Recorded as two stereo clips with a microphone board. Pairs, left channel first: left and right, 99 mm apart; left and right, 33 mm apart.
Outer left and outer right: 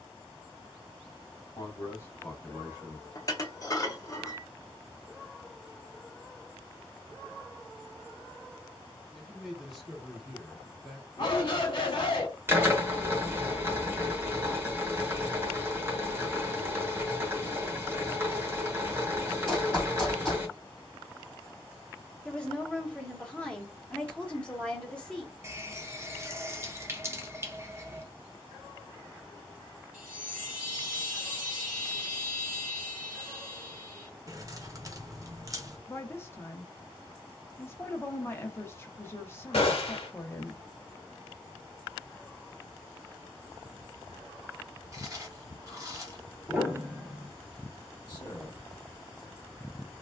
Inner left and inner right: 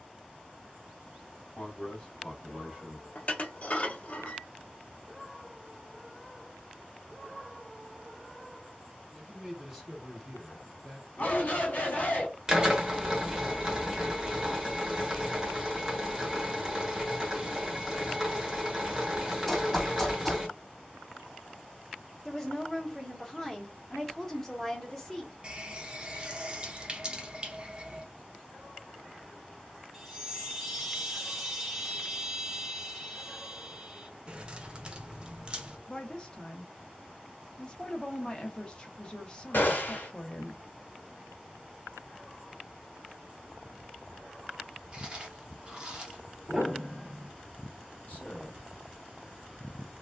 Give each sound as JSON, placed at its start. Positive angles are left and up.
{"t": 1.6, "sound": "a man speaking", "side_deg": 45, "distance_m": 1.3}
{"t": 3.1, "sound": "dishes clattering", "side_deg": 35, "distance_m": 0.6}
{"t": 9.1, "sound": "a man speaking", "side_deg": 0, "distance_m": 1.6}
{"t": 11.2, "sound": "a shout", "side_deg": 50, "distance_m": 1.6}
{"t": 12.5, "sound": "a drill", "side_deg": -25, "distance_m": 0.8}
{"t": 19.5, "sound": "running footsteps", "side_deg": 5, "distance_m": 1.2}
{"t": 22.2, "sound": "a woman speaking", "side_deg": 10, "distance_m": 1.1}
{"t": 25.4, "sound": "a running tap", "side_deg": -25, "distance_m": 0.5}
{"t": 29.9, "sound": "a chime", "side_deg": -10, "distance_m": 1.4}
{"t": 34.3, "sound": "keys jangling", "side_deg": -35, "distance_m": 0.5}
{"t": 35.9, "sound": "a woman speaking", "side_deg": 25, "distance_m": 0.6}
{"t": 39.5, "sound": "a gunshot", "side_deg": 80, "distance_m": 1.0}
{"t": 44.9, "sound": "chewing", "side_deg": -30, "distance_m": 0.8}
{"t": 46.5, "sound": "a piano", "side_deg": -15, "distance_m": 1.4}
{"t": 48.1, "sound": "a man speaking", "side_deg": 40, "distance_m": 1.5}